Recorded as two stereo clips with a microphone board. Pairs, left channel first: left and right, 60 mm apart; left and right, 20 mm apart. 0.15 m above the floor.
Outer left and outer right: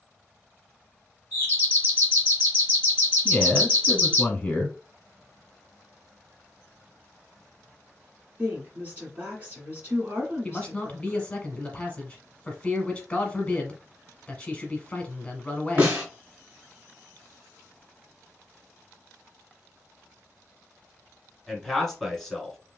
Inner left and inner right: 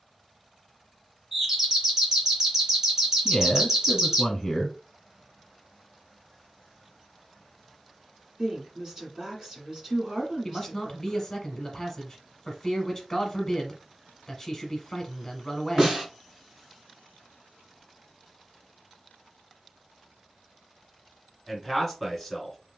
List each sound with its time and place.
1.3 s a doorbell: 35° right (ahead or behind), 2.5 m
3.2 s a man speaking: 20° left (ahead or behind), 1.4 m
8.4 s a woman speaking: 35° right (ahead or behind), 1.8 m
10.4 s a man speaking: 20° left (ahead or behind), 1.1 m
15.8 s a snare drum: 35° right (ahead or behind), 1.8 m
21.5 s a man speaking: 5° right (ahead or behind), 1.1 m